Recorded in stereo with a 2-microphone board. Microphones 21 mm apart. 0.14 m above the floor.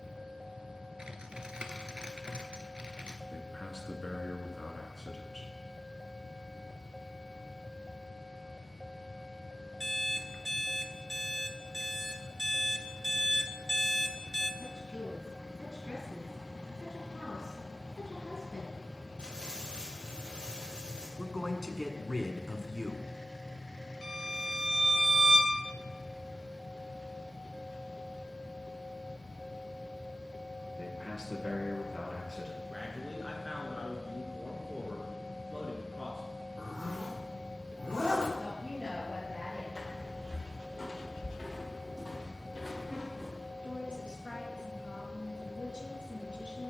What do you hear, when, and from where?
1.0 s typing on a keyboard: 55° right (ahead or behind), 0.8 m
3.3 s a man speaking: centre (ahead or behind), 1.4 m
9.8 s an alarm clock: 10° left (ahead or behind), 1.3 m
14.6 s a woman speaking: 35° left (ahead or behind), 3 m
19.2 s frying: 55° right (ahead or behind), 4 m
21.2 s a man speaking: 20° left (ahead or behind), 1.1 m
24.0 s a violin: 35° right (ahead or behind), 1.4 m
30.8 s a man speaking: 40° right (ahead or behind), 3 m
32.7 s a man speaking: 20° right (ahead or behind), 1.6 m
36.6 s a zipper: 80° right, 3.5 m
38.4 s a woman speaking: 50° right (ahead or behind), 2.5 m
39.8 s footsteps: 35° right (ahead or behind), 4 m; by 43.3 s centre (ahead or behind), 4.5 m
43.6 s a woman speaking: 50° right (ahead or behind), 3.5 m